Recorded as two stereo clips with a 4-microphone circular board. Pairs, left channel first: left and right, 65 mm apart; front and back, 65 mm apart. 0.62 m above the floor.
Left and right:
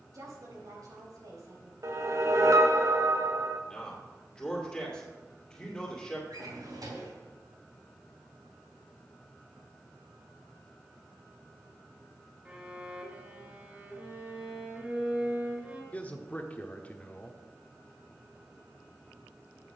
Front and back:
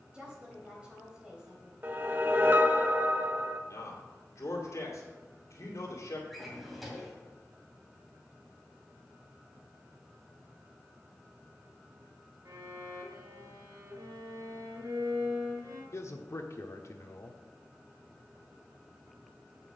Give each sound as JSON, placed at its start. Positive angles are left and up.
{"t": 0.1, "sound": "a woman speaking", "azimuth_deg": -105, "distance_m": 3.5}
{"t": 1.8, "sound": "a whoosh", "azimuth_deg": -125, "distance_m": 0.9}
{"t": 3.7, "sound": "a man speaking", "azimuth_deg": 15, "distance_m": 2.0}
{"t": 6.3, "sound": "a drawer", "azimuth_deg": -95, "distance_m": 2.5}
{"t": 12.4, "sound": "a violin", "azimuth_deg": -160, "distance_m": 1.7}
{"t": 15.9, "sound": "a man speaking", "azimuth_deg": 25, "distance_m": 1.1}